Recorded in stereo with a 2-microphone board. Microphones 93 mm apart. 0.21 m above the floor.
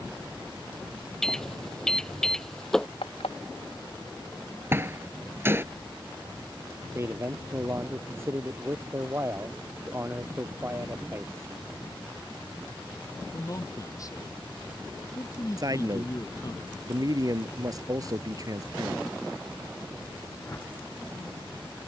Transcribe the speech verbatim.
The event no longer considered it worth their while to honor so quiet a place. Side note, the medium must also be transparent.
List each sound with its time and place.
1.2 s a microwave: 5° left (ahead or behind)
3.0 s an alarm clock: 85° left
4.7 s a door slam: 25° right (ahead or behind)
7.0 s a man speaking: 30° right (ahead or behind)
13.3 s a man speaking: 40° left (ahead or behind)
15.6 s a man speaking: 40° right (ahead or behind)
20.4 s a whoosh: 30° left (ahead or behind)